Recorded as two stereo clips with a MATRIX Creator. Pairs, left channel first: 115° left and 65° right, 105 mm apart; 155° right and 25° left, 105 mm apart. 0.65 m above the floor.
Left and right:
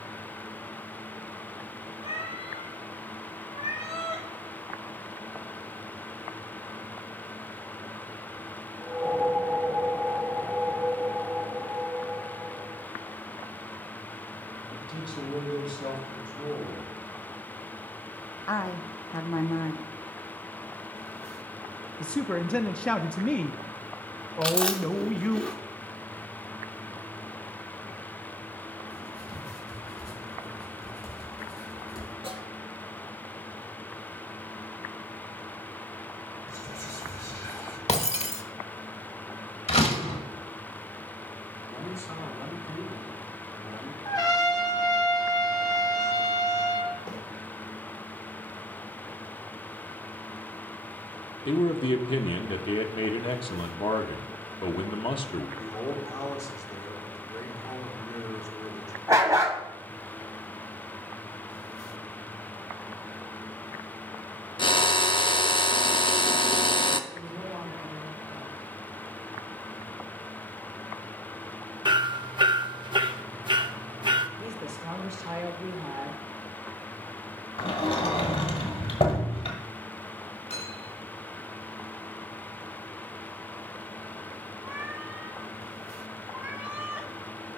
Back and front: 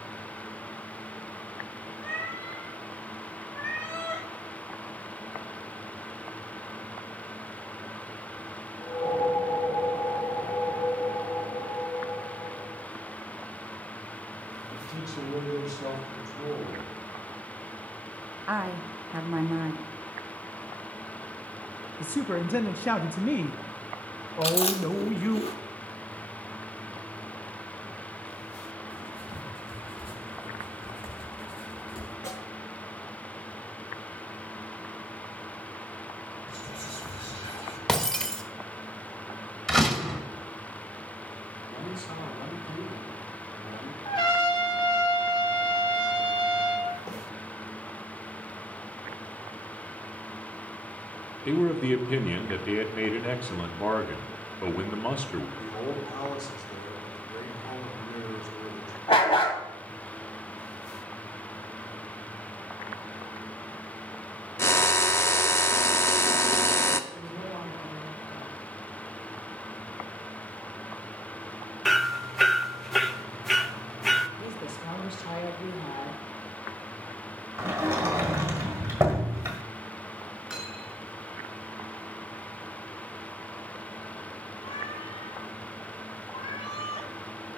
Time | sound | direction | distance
2.0 | a cat meowing | 130° left | 3 m
8.8 | a whoosh | 155° right | 2.5 m
14.7 | a man speaking | 145° left | 4 m
18.5 | a woman speaking | 80° left | 0.6 m
22.0 | a woman speaking | 165° left | 0.6 m
24.4 | chewing | 170° right | 0.9 m
28.9 | writing | 160° left | 5.5 m
32.2 | a snare drum | 100° right | 2.5 m
36.5 | whispering | 175° left | 3.5 m
37.9 | breaking glass | 115° left | 1.1 m
39.7 | a door slam | 115° left | 1.8 m
41.7 | a man speaking | 170° left | 2.5 m
44.0 | a trumpet | 165° left | 1.7 m
47.1 | a bird | 145° left | 1.9 m
51.5 | a man speaking | 130° left | 0.9 m
55.6 | a man speaking | 165° left | 1.9 m
59.1 | a dog barking | 125° right | 1.5 m
64.6 | a drill | 140° left | 0.6 m
67.1 | a man speaking | 140° right | 4 m
71.8 | hammering | 70° right | 0.6 m
74.4 | a woman speaking | 125° right | 1.7 m
77.6 | a sliding door | 85° left | 1.5 m
80.5 | cutlery clinking | 110° left | 5 m
84.6 | a cat meowing | 140° right | 1.0 m